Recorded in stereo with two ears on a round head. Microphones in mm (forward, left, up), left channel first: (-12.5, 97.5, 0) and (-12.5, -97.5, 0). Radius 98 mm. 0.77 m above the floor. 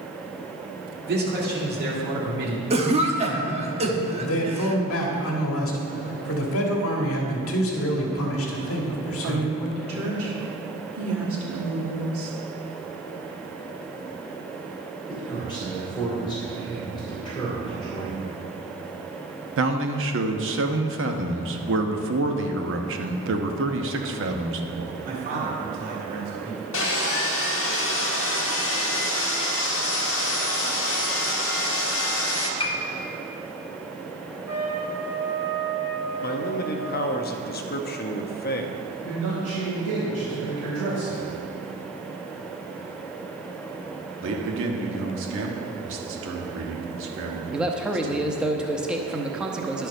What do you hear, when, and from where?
1.1 s a man speaking: 50° right (ahead or behind), 2 m
2.7 s a cough: 30° right (ahead or behind), 1.1 m
4.2 s a man speaking: 70° left (ahead or behind), 1.7 m
9.2 s a woman speaking: 65° right (ahead or behind), 1.6 m
15.1 s a man speaking: 5° left (ahead or behind), 2.5 m
19.6 s a man speaking: 60° right (ahead or behind), 0.8 m
25.1 s a man speaking: 40° right (ahead or behind), 2.5 m
26.7 s sawing: 65° left (ahead or behind), 1.2 m
32.6 s a piano: 25° left (ahead or behind), 0.9 m
34.5 s a trumpet: 10° right (ahead or behind), 1.6 m
36.2 s a man speaking: 45° left (ahead or behind), 0.7 m
39.0 s a man speaking: 60° right (ahead or behind), 3.5 m
44.2 s a man speaking: 65° right (ahead or behind), 1.4 m
47.5 s a man speaking: 5° right (ahead or behind), 0.7 m